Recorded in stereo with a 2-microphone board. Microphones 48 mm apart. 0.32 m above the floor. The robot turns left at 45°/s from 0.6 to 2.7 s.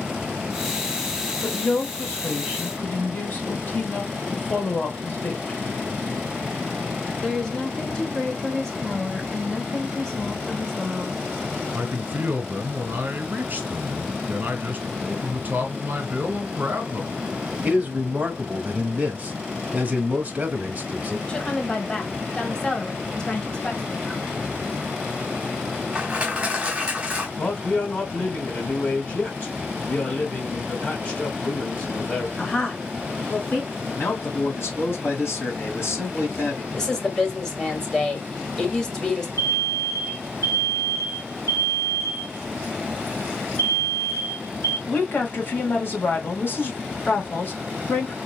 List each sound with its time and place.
1.4 s a woman speaking: 150° left, 1.6 m; by 5.9 s 95° left, 1.6 m
7.2 s a woman speaking: 10° left (ahead or behind), 0.8 m
11.7 s a man speaking: 45° right (ahead or behind), 1.4 m
17.6 s a man speaking: 25° right (ahead or behind), 1.0 m
21.3 s a woman speaking: 15° left (ahead or behind), 1.3 m
25.9 s crushing: 20° right (ahead or behind), 1.4 m
27.4 s a man speaking: 35° left (ahead or behind), 2 m
32.4 s a woman speaking: 20° left (ahead or behind), 2 m
33.8 s a man speaking: 55° left (ahead or behind), 2.5 m
36.7 s a woman speaking: 15° left (ahead or behind), 1.4 m
39.4 s an alarm: 55° left (ahead or behind), 2.5 m
44.9 s a woman speaking: 45° left (ahead or behind), 1.5 m